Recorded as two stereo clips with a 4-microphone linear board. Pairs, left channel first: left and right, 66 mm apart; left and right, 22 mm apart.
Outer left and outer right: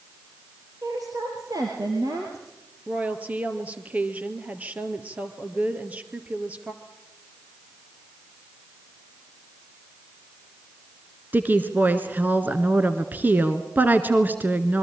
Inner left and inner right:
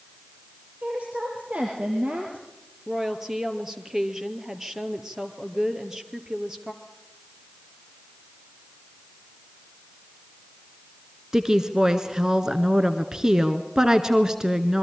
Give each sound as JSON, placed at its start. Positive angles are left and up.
{"t": 0.8, "sound": "a woman speaking", "side_deg": -65, "distance_m": 3.5}
{"t": 2.9, "sound": "a woman speaking", "side_deg": -20, "distance_m": 2.5}
{"t": 11.3, "sound": "a woman speaking", "side_deg": -30, "distance_m": 1.4}